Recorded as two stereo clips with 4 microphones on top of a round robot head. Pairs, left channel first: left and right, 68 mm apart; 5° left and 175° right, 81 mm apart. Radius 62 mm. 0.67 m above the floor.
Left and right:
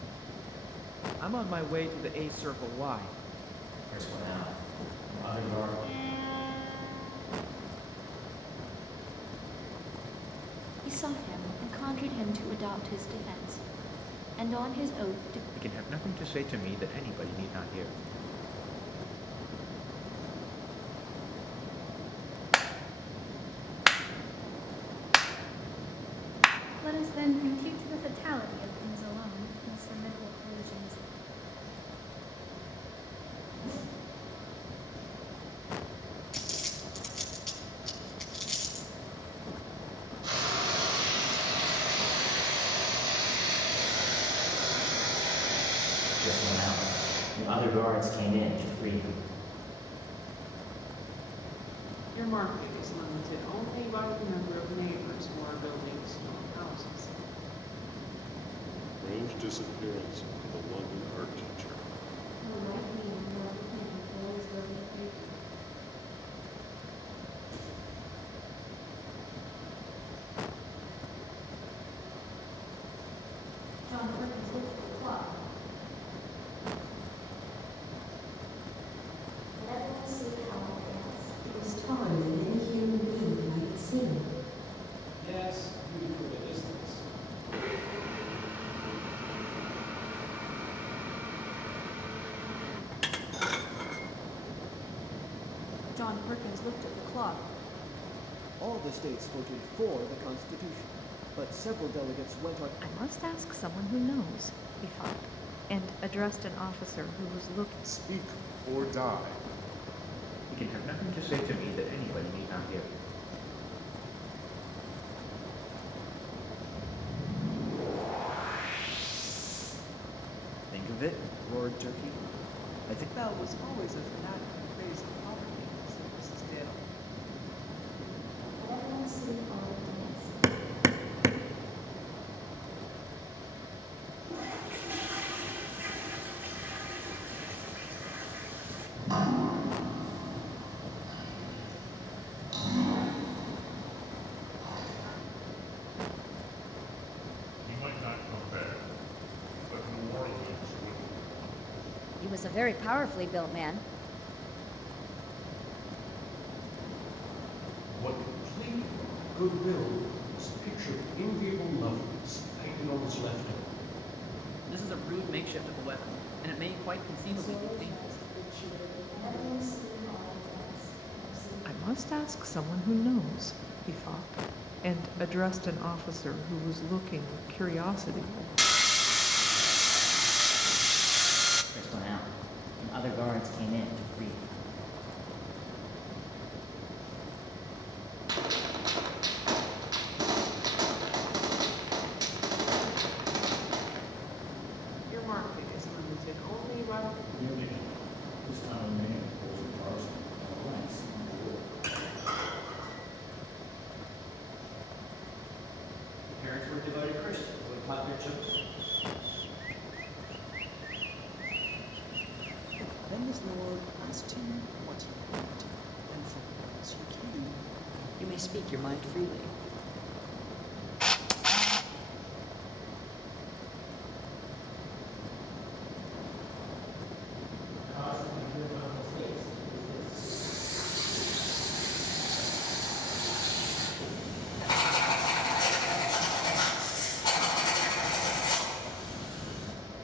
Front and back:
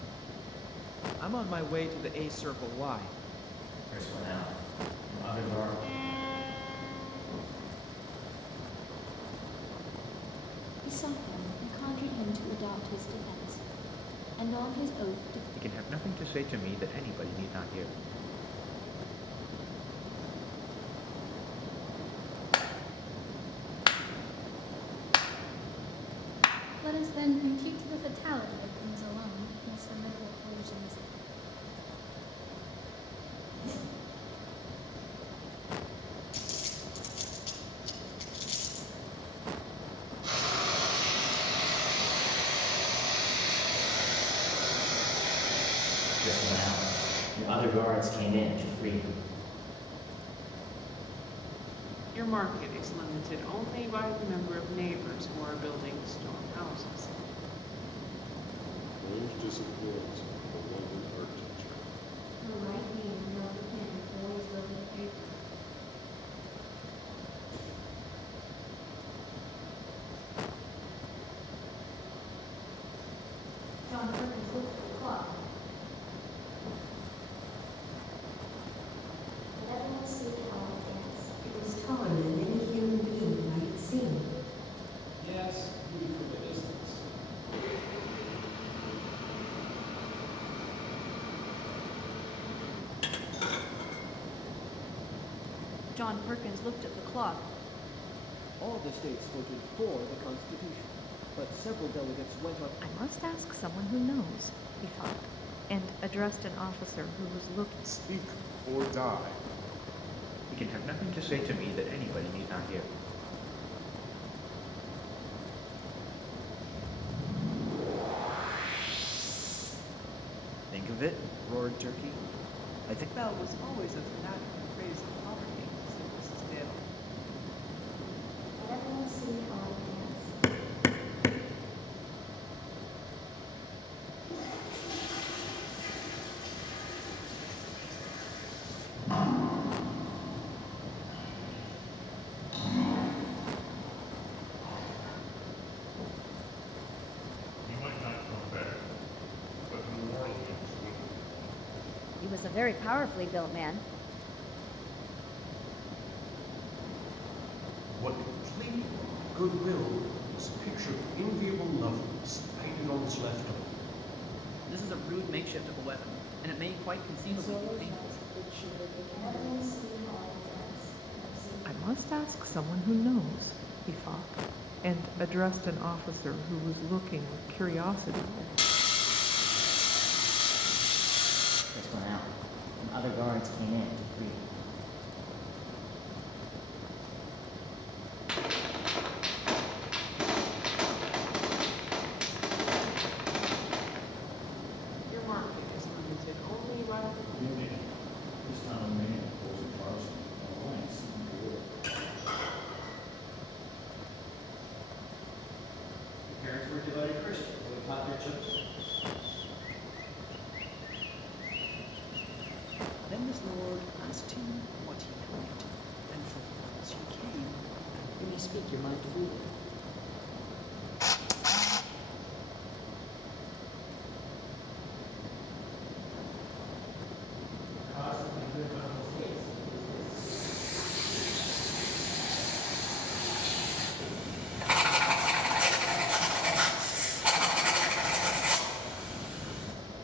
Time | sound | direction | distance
1.2 | a man speaking | 70° right | 0.6 m
3.9 | a man speaking | 65° right | 6 m
5.8 | a violin | 110° left | 3.5 m
10.8 | a woman speaking | 20° right | 1.4 m
15.6 | a man speaking | 145° right | 0.7 m
22.5 | a clap | 5° right | 0.7 m
26.8 | a woman speaking | 145° right | 1.1 m
33.5 | a zipper | 165° right | 2.5 m
36.3 | crumpling | 5° left | 3.5 m
40.2 | frying | 130° right | 3 m
46.2 | a man speaking | 140° right | 6.5 m
52.1 | a woman speaking | 90° left | 2.0 m
59.0 | a man speaking | 5° right | 1.6 m
62.4 | a woman speaking | 95° right | 9 m
67.5 | a pop | 50° right | 3.5 m
73.9 | a woman speaking | 110° right | 8 m
79.6 | a woman speaking | 170° right | 4 m
81.4 | a woman speaking | 75° right | 8.5 m
85.2 | a man speaking | 175° left | 5.5 m
87.5 | a blender | 30° right | 1.4 m
92.9 | dishes clattering | straight ahead | 1.4 m
96.0 | a woman speaking | 80° left | 1.0 m
98.6 | a man speaking | 55° right | 0.7 m
102.8 | a woman speaking | 50° left | 0.6 m
107.8 | a man speaking | 125° right | 1.0 m
110.5 | a man speaking | 115° left | 1.3 m
116.5 | a whoosh | 160° left | 3.5 m
120.7 | a man speaking | 130° left | 0.9 m
123.2 | a woman speaking | 60° left | 1.6 m
128.6 | a woman speaking | 95° right | 2 m
130.4 | hammering | 55° right | 0.8 m
134.3 | a toilet flushing | 30° right | 1.6 m
139.0 | dripping | 70° right | 1.7 m
147.7 | a man speaking | 60° right | 4 m
152.2 | a woman speaking | 25° left | 0.6 m
157.9 | a man speaking | 140° left | 2.5 m
164.7 | a man speaking | 130° right | 1.0 m
167.2 | a woman speaking | 115° left | 1.4 m
169.1 | a woman speaking | 70° right | 7.5 m
171.7 | a woman speaking | 160° left | 0.6 m
178.6 | sawing | straight ahead | 1.0 m
181.7 | a man speaking | 165° left | 1.3 m
188.3 | a gunshot | 95° right | 1.2 m
195.1 | a woman speaking | 45° left | 2.5 m
197.2 | a man speaking | 100° right | 5 m
201.7 | dishes clattering | 45° right | 5 m
206.3 | a man speaking | 60° right | 4.5 m
208.4 | a bird | 35° right | 1.0 m
213.1 | a woman speaking | 90° right | 1.0 m
218.2 | a man speaking | straight ahead | 1.6 m
221.0 | a camera shutter | 15° left | 0.7 m
227.8 | a man speaking | 110° right | 5 m
230.2 | a running tap | 95° right | 9 m
234.0 | writing | 110° left | 3 m